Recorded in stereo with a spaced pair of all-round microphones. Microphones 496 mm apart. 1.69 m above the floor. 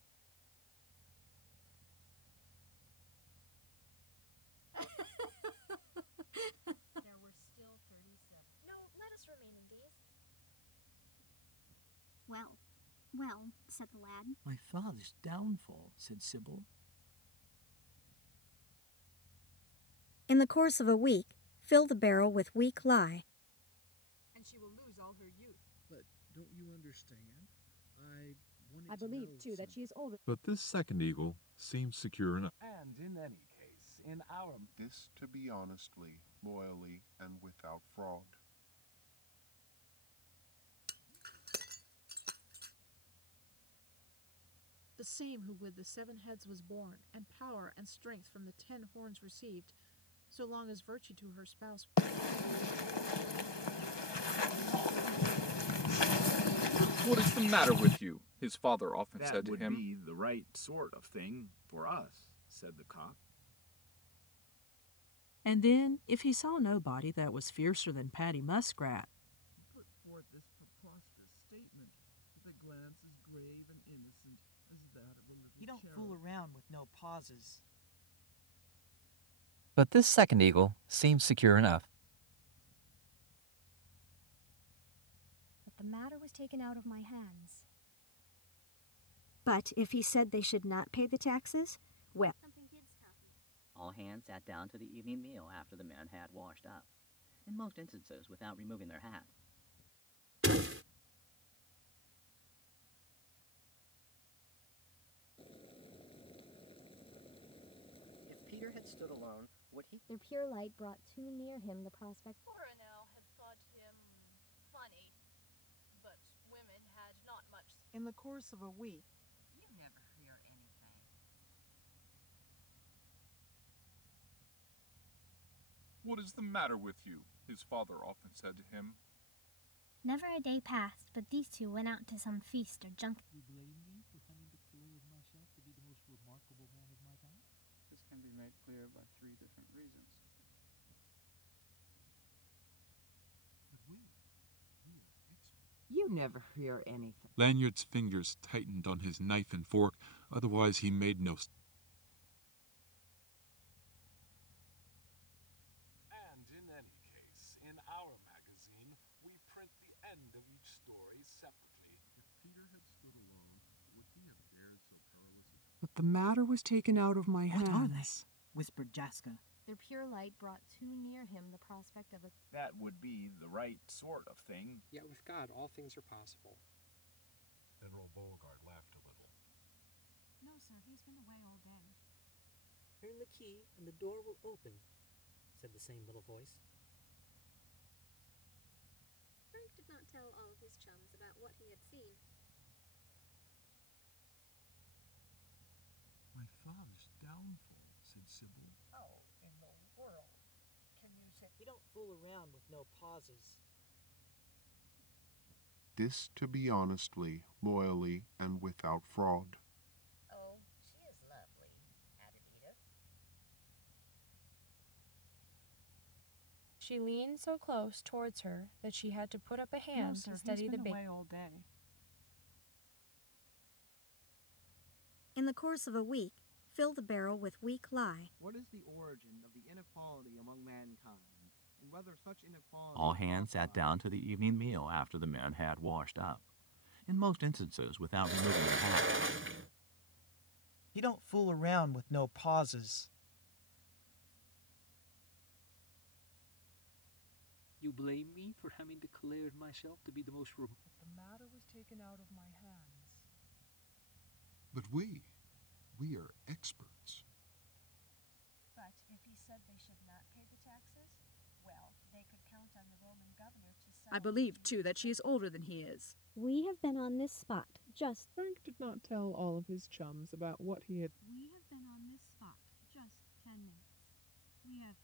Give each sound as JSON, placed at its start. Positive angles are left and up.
{"t": 4.7, "sound": "a giggle", "side_deg": -35}
{"t": 7.0, "sound": "a woman speaking", "side_deg": 40}
{"t": 8.6, "sound": "a woman speaking", "side_deg": 70}
{"t": 12.3, "sound": "a woman speaking", "side_deg": 35}
{"t": 14.4, "sound": "a man speaking", "side_deg": -45}
{"t": 20.3, "sound": "a woman speaking", "side_deg": 20}
{"t": 24.3, "sound": "a woman speaking", "side_deg": 40}
{"t": 25.9, "sound": "a man speaking", "side_deg": 20}
{"t": 28.9, "sound": "a woman speaking", "side_deg": -10}
{"t": 30.3, "sound": "a man speaking", "side_deg": 30}
{"t": 32.6, "sound": "a man speaking", "side_deg": -60}
{"t": 34.8, "sound": "a man speaking", "side_deg": -70}
{"t": 40.9, "sound": "breaking glass", "side_deg": -20}
{"t": 45.0, "sound": "a woman speaking", "side_deg": -30}
{"t": 52.0, "sound": "a bird", "side_deg": 55}
{"t": 57.0, "sound": "a man speaking", "side_deg": 0}
{"t": 59.2, "sound": "a man speaking", "side_deg": -30}
{"t": 65.5, "sound": "a woman speaking", "side_deg": 40}
{"t": 69.6, "sound": "a woman speaking", "side_deg": 85}
{"t": 75.6, "sound": "a man speaking", "side_deg": 50}
{"t": 79.8, "sound": "a man speaking", "side_deg": -65}
{"t": 85.7, "sound": "a woman speaking", "side_deg": -60}
{"t": 89.5, "sound": "a woman speaking", "side_deg": 35}
{"t": 92.4, "sound": "a woman speaking", "side_deg": -50}
{"t": 93.8, "sound": "a man speaking", "side_deg": 0}
{"t": 100.4, "sound": "a door slam", "side_deg": -25}
{"t": 105.4, "sound": "boiling", "side_deg": 10}
{"t": 108.3, "sound": "a man speaking", "side_deg": -80}
{"t": 110.1, "sound": "a woman speaking", "side_deg": 10}
{"t": 112.5, "sound": "a woman speaking", "side_deg": 65}
{"t": 117.9, "sound": "a woman speaking", "side_deg": 0}
{"t": 119.5, "sound": "a woman speaking", "side_deg": -30}
{"t": 126.0, "sound": "a man speaking", "side_deg": -70}
{"t": 130.0, "sound": "a woman speaking", "side_deg": -50}
{"t": 133.3, "sound": "a man speaking", "side_deg": 10}
{"t": 137.9, "sound": "a man speaking", "side_deg": -65}
{"t": 143.7, "sound": "a man speaking", "side_deg": -55}
{"t": 145.9, "sound": "a woman speaking", "side_deg": -35}
{"t": 147.4, "sound": "a man speaking", "side_deg": -40}
{"t": 156.1, "sound": "a man speaking", "side_deg": -60}
{"t": 162.2, "sound": "a man speaking", "side_deg": 55}
{"t": 165.8, "sound": "a woman speaking", "side_deg": -40}
{"t": 167.5, "sound": "a man speaking", "side_deg": 45}
{"t": 169.7, "sound": "a woman speaking", "side_deg": 45}
{"t": 172.5, "sound": "a man speaking", "side_deg": 70}
{"t": 174.9, "sound": "a man speaking", "side_deg": 20}
{"t": 177.8, "sound": "a man speaking", "side_deg": -65}
{"t": 180.4, "sound": "a woman speaking", "side_deg": 30}
{"t": 183.0, "sound": "a man speaking", "side_deg": 15}
{"t": 189.5, "sound": "a woman speaking", "side_deg": 25}
{"t": 196.3, "sound": "a man speaking", "side_deg": 60}
{"t": 198.9, "sound": "a man speaking", "side_deg": 65}
{"t": 201.6, "sound": "a man speaking", "side_deg": 10}
{"t": 206.0, "sound": "a man speaking", "side_deg": -45}
{"t": 210.3, "sound": "a woman speaking", "side_deg": -65}
{"t": 216.8, "sound": "a woman speaking", "side_deg": -70}
{"t": 219.9, "sound": "a woman speaking", "side_deg": -50}
{"t": 225.4, "sound": "a woman speaking", "side_deg": 30}
{"t": 228.4, "sound": "a man speaking", "side_deg": -40}
{"t": 232.9, "sound": "a man speaking", "side_deg": -45}
{"t": 238.2, "sound": "a sliding door", "side_deg": -25}
{"t": 240.9, "sound": "a man speaking", "side_deg": 75}
{"t": 247.8, "sound": "a man speaking", "side_deg": 45}
{"t": 250.8, "sound": "a woman speaking", "side_deg": 0}
{"t": 254.7, "sound": "a man speaking", "side_deg": -40}
{"t": 258.8, "sound": "a woman speaking", "side_deg": 60}
{"t": 264.1, "sound": "a woman speaking", "side_deg": 25}
{"t": 266.4, "sound": "a woman speaking", "side_deg": 10}
{"t": 268.4, "sound": "a woman speaking", "side_deg": -15}
{"t": 271.2, "sound": "a woman speaking", "side_deg": 30}